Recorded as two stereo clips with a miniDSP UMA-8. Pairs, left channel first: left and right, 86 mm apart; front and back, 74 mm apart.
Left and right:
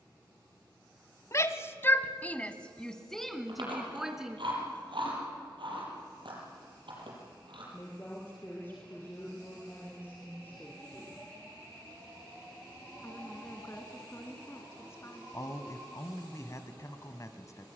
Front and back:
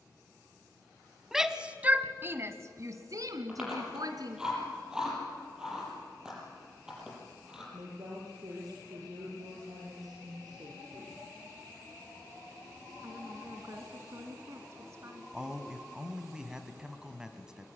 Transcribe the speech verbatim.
Mister Penis, you seem to be pointing... May God's goodness preserve your highness in safety. I remember a gross assorted pets with spines. Oh, if only we had the chemical methods that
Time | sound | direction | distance
1.3 | a shout | 100° left | 1.3 m
3.5 | chewing | 100° right | 7 m
7.7 | a woman speaking | 155° left | 4 m
13.0 | a woman speaking | 145° left | 1.8 m
15.3 | a man speaking | 105° left | 1.3 m